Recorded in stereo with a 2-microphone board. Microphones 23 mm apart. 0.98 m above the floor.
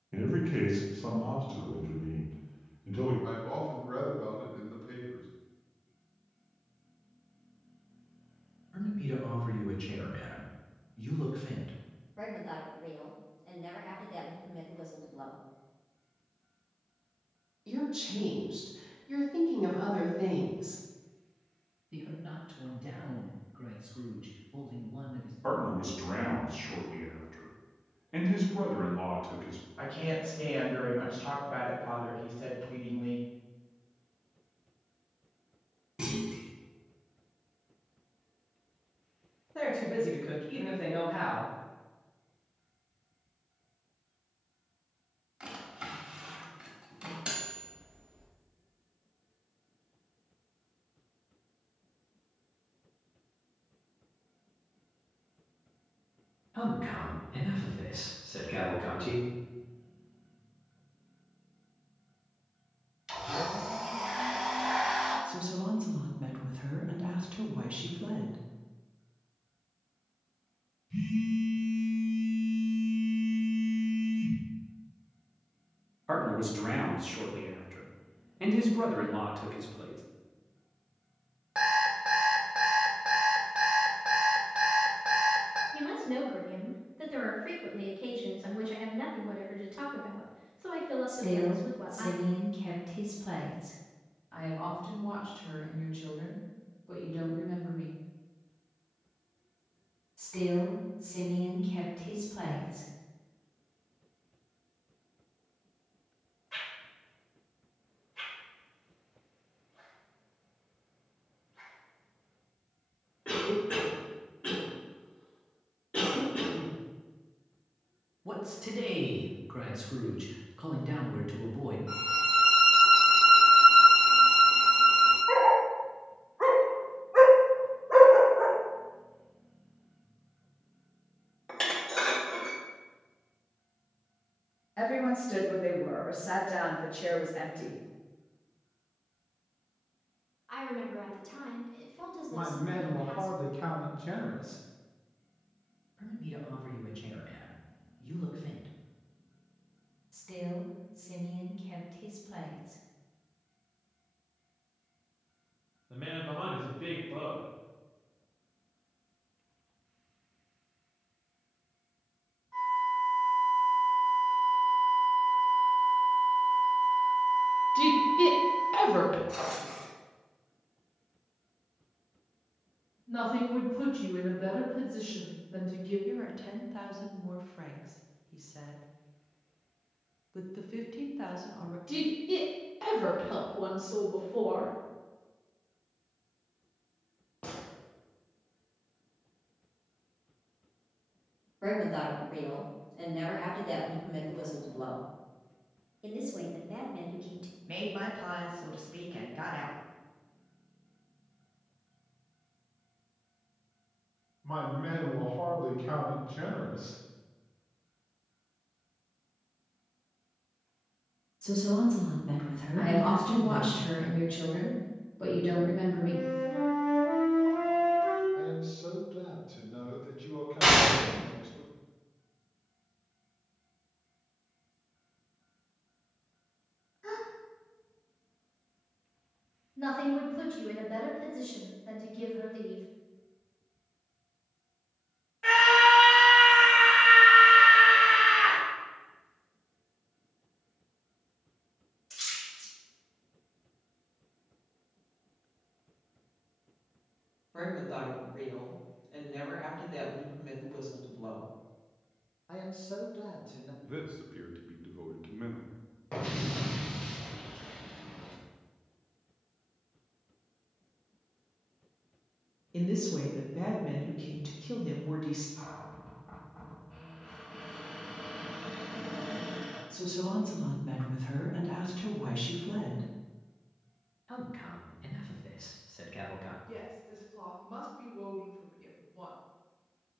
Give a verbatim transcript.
In every case, some obstacle intervened until it. I've often read about it in the papers. Permit me to offer you a chair, madam. You look faint. Fred would light a real, and never after that would he permit the whistle to blow. You're changed. You're thinking of other things. They are not torn down, cried Scrooge, holding one of his. Partner was drowned shortly after, and his brother-in-law took his. I can't stand very much talk about it, Father, he said pleadingly. They're too busy to cook, even if they know how. Come, come, enough of this, said Cavalcanti. So Sir Launcelot met with her and asked her why she fled. Partner was drowned shortly after, and his brother-in-law took his place. You must know, Graham, that there are frequently occasions on which I have nothing whatever to talk about, so I fill up Still, the blanks with what Simeon I... kept his place. I have often watched her and your children, but you don't remember me. Still, Simeon kept his place. What's today? Cried Scrooge, calling downward to avoid. Everyone stood where they were or sat down if a chair was empty. I remember at the time, it felt as though My men were hardly counting generous. Permit me to offer you a chair, madam. You look faint. Still, Simeon kept his place. The man behind is a big bug. Did it ever... Nothing would put you in a better position than to give... Here are ten thousand more francs, he said. With the fifteen thousand already... Did it ever help one so before? Fred would light a reel, and never after that would he permit the whistle to blow. In this way, the bad men who came to... Made my pile, so to speak, and got out. My men were hardly counting generous. So Sir Launcelot met with her. I have often watched her and your children, but you don't remember me. I am so glad to know that you are coming again next week. Nothing would put you in a better position than to give her leave. Fred would light a reel, and never after that would he permit the whistle to blow. I am so glad to know... This appeared to be devoted to Minna. In this way, the bad men who came to kill him were de... So Sir Launcelot met with her and asked her why she fled. Come, come, enough of this, said Cavalcanti. Yes, this cloth must be woven from it. One.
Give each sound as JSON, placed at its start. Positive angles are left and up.
{"t": 0.1, "sound": "a man speaking", "side_deg": -35, "distance_m": 0.7}
{"t": 3.2, "sound": "a man speaking", "side_deg": 40, "distance_m": 1.2}
{"t": 8.7, "sound": "a man speaking", "side_deg": 25, "distance_m": 1.0}
{"t": 12.2, "sound": "a woman speaking", "side_deg": 20, "distance_m": 1.3}
{"t": 17.7, "sound": "a woman speaking", "side_deg": -30, "distance_m": 0.9}
{"t": 21.9, "sound": "a man speaking", "side_deg": -50, "distance_m": 1.0}
{"t": 25.4, "sound": "a man speaking", "side_deg": 10, "distance_m": 1.0}
{"t": 29.8, "sound": "a woman speaking", "side_deg": 70, "distance_m": 1.6}
{"t": 36.0, "sound": "a clunk", "side_deg": -35, "distance_m": 0.7}
{"t": 39.5, "sound": "a man speaking", "side_deg": 45, "distance_m": 1.1}
{"t": 45.4, "sound": "a drawer", "side_deg": -45, "distance_m": 1.0}
{"t": 47.2, "sound": "cutlery clinking", "side_deg": -50, "distance_m": 1.0}
{"t": 56.5, "sound": "a man speaking", "side_deg": 70, "distance_m": 1.2}
{"t": 63.1, "sound": "a blender", "side_deg": -15, "distance_m": 1.3}
{"t": 65.2, "sound": "a woman speaking", "side_deg": -65, "distance_m": 0.6}
{"t": 70.9, "sound": "a phone buzzing", "side_deg": 15, "distance_m": 1.3}
{"t": 76.1, "sound": "a man speaking", "side_deg": -5, "distance_m": 0.9}
{"t": 81.5, "sound": "an alarm clock", "side_deg": -50, "distance_m": 0.6}
{"t": 85.7, "sound": "a woman speaking", "side_deg": -40, "distance_m": 1.0}
{"t": 91.1, "sound": "a woman speaking", "side_deg": -10, "distance_m": 1.0}
{"t": 94.3, "sound": "a woman speaking", "side_deg": 70, "distance_m": 2.0}
{"t": 100.2, "sound": "a woman speaking", "side_deg": 50, "distance_m": 1.6}
{"t": 106.5, "sound": "a whoosh", "side_deg": 10, "distance_m": 0.8}
{"t": 113.2, "sound": "a cough", "side_deg": 65, "distance_m": 1.9}
{"t": 118.2, "sound": "a man speaking", "side_deg": -25, "distance_m": 0.8}
{"t": 121.9, "sound": "a violin", "side_deg": 0, "distance_m": 1.8}
{"t": 125.3, "sound": "a dog barking", "side_deg": -20, "distance_m": 0.5}
{"t": 131.5, "sound": "dishes clattering", "side_deg": 20, "distance_m": 0.6}
{"t": 134.8, "sound": "a woman speaking", "side_deg": 70, "distance_m": 1.1}
{"t": 140.5, "sound": "a woman speaking", "side_deg": 20, "distance_m": 1.0}
{"t": 142.3, "sound": "a man speaking", "side_deg": 20, "distance_m": 0.6}
{"t": 146.0, "sound": "a man speaking", "side_deg": 35, "distance_m": 1.0}
{"t": 150.1, "sound": "a woman speaking", "side_deg": 15, "distance_m": 1.0}
{"t": 155.9, "sound": "a woman speaking", "side_deg": -30, "distance_m": 0.6}
{"t": 162.5, "sound": "a flute", "side_deg": 30, "distance_m": 1.4}
{"t": 167.8, "sound": "a woman speaking", "side_deg": 60, "distance_m": 0.6}
{"t": 169.3, "sound": "a drawer", "side_deg": 30, "distance_m": 1.7}
{"t": 173.1, "sound": "a woman speaking", "side_deg": 50, "distance_m": 1.8}
{"t": 176.1, "sound": "a woman speaking", "side_deg": -15, "distance_m": 0.5}
{"t": 181.9, "sound": "a woman speaking", "side_deg": -20, "distance_m": 0.7}
{"t": 187.4, "sound": "a gunshot", "side_deg": 80, "distance_m": 0.6}
{"t": 191.6, "sound": "a woman speaking", "side_deg": 20, "distance_m": 1.8}
{"t": 196.0, "sound": "a woman speaking", "side_deg": -55, "distance_m": 0.6}
{"t": 197.7, "sound": "a woman speaking", "side_deg": -75, "distance_m": 1.0}
{"t": 204.4, "sound": "a man speaking", "side_deg": 75, "distance_m": 1.4}
{"t": 211.4, "sound": "a woman speaking", "side_deg": 40, "distance_m": 0.8}
{"t": 212.8, "sound": "a woman speaking", "side_deg": 85, "distance_m": 1.6}
{"t": 216.1, "sound": "a flute", "side_deg": -30, "distance_m": 0.9}
{"t": 218.3, "sound": "a man speaking", "side_deg": 15, "distance_m": 1.8}
{"t": 220.6, "sound": "an explosion", "side_deg": -10, "distance_m": 1.0}
{"t": 227.0, "sound": "a gasp", "side_deg": 60, "distance_m": 0.7}
{"t": 229.8, "sound": "a woman speaking", "side_deg": 55, "distance_m": 1.7}
{"t": 235.4, "sound": "a scream", "side_deg": 40, "distance_m": 1.5}
{"t": 242.1, "sound": "a splash", "side_deg": 15, "distance_m": 1.8}
{"t": 247.5, "sound": "a woman speaking", "side_deg": 40, "distance_m": 1.6}
{"t": 252.5, "sound": "a man speaking", "side_deg": 55, "distance_m": 0.8}
{"t": 253.8, "sound": "a man speaking", "side_deg": -70, "distance_m": 0.5}
{"t": 256.1, "sound": "an explosion", "side_deg": 65, "distance_m": 0.9}
{"t": 262.7, "sound": "a woman speaking", "side_deg": 20, "distance_m": 0.5}
{"t": 265.6, "sound": "a cupboard door", "side_deg": 15, "distance_m": 1.2}
{"t": 269.9, "sound": "a woman speaking", "side_deg": 50, "distance_m": 1.4}
{"t": 274.3, "sound": "a man speaking", "side_deg": 35, "distance_m": 0.7}
{"t": 276.7, "sound": "a woman speaking", "side_deg": -10, "distance_m": 1.3}